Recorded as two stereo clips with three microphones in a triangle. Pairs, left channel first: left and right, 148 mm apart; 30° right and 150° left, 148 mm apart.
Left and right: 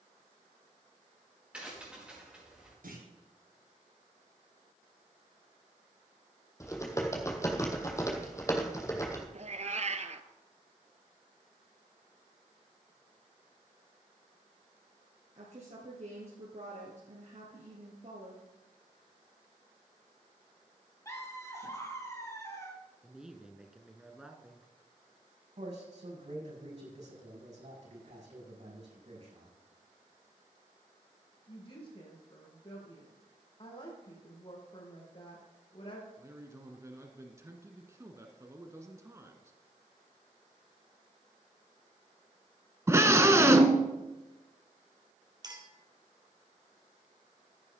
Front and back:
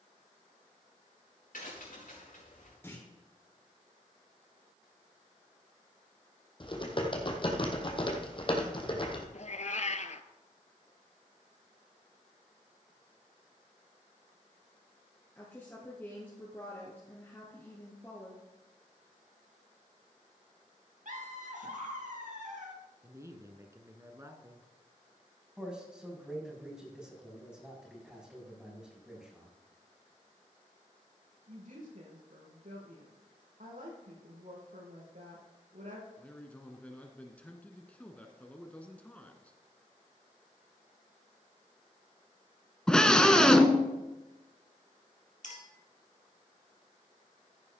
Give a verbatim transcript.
After supper games were brought out, and a happy evening followed. In the evening they can be heard laughing. Of course, so great a breach of discipline was not to be passed over by Mister Grimshaw. You do stand firm, don't you? I like people who are firm like that. Whatever. Mary Donovan, I've been tempted to kill that fellow a dozen times.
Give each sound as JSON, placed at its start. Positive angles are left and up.
{"t": 1.5, "sound": "a crack", "azimuth_deg": -10, "distance_m": 4.5}
{"t": 2.8, "sound": "a clunk", "azimuth_deg": -105, "distance_m": 3.5}
{"t": 6.6, "sound": "typing on a keyboard", "azimuth_deg": 20, "distance_m": 1.8}
{"t": 9.3, "sound": "a cat meowing", "azimuth_deg": -60, "distance_m": 0.7}
{"t": 15.3, "sound": "a woman speaking", "azimuth_deg": -105, "distance_m": 2.5}
{"t": 21.1, "sound": "laughter", "azimuth_deg": 155, "distance_m": 3.5}
{"t": 23.0, "sound": "a woman speaking", "azimuth_deg": -170, "distance_m": 1.4}
{"t": 25.6, "sound": "a man speaking", "azimuth_deg": -125, "distance_m": 6.0}
{"t": 31.5, "sound": "a woman speaking", "azimuth_deg": 140, "distance_m": 6.0}
{"t": 36.2, "sound": "a man speaking", "azimuth_deg": -90, "distance_m": 1.1}
{"t": 42.9, "sound": "a scream", "azimuth_deg": -105, "distance_m": 1.1}
{"t": 45.4, "sound": "a clink", "azimuth_deg": -30, "distance_m": 2.5}